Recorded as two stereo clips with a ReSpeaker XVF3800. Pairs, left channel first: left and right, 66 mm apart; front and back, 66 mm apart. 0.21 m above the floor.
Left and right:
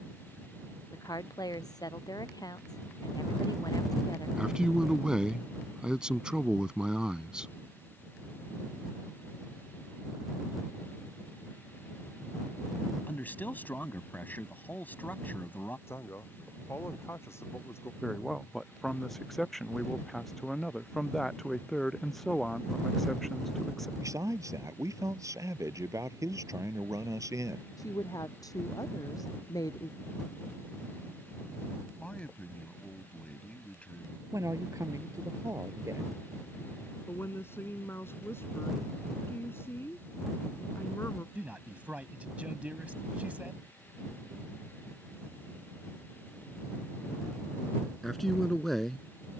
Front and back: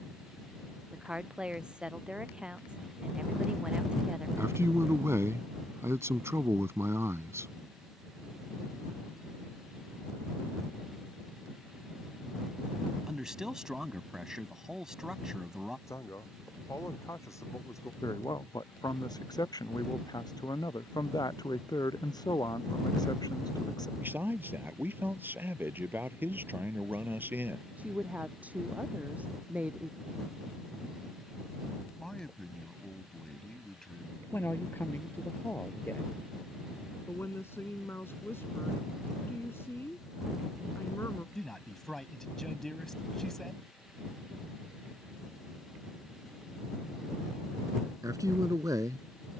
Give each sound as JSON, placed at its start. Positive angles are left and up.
{"t": 0.9, "sound": "a woman speaking", "azimuth_deg": 105}
{"t": 4.4, "sound": "a man speaking", "azimuth_deg": -165}
{"t": 13.1, "sound": "a man speaking", "azimuth_deg": 110}
{"t": 15.9, "sound": "a man speaking", "azimuth_deg": 40}
{"t": 18.0, "sound": "a man speaking", "azimuth_deg": 5}
{"t": 24.0, "sound": "a man speaking", "azimuth_deg": -120}
{"t": 27.8, "sound": "a woman speaking", "azimuth_deg": 115}
{"t": 32.0, "sound": "a man speaking", "azimuth_deg": 65}
{"t": 34.3, "sound": "a man speaking", "azimuth_deg": -55}
{"t": 37.1, "sound": "a woman speaking", "azimuth_deg": 45}
{"t": 41.4, "sound": "a man speaking", "azimuth_deg": -75}
{"t": 48.0, "sound": "a man speaking", "azimuth_deg": 175}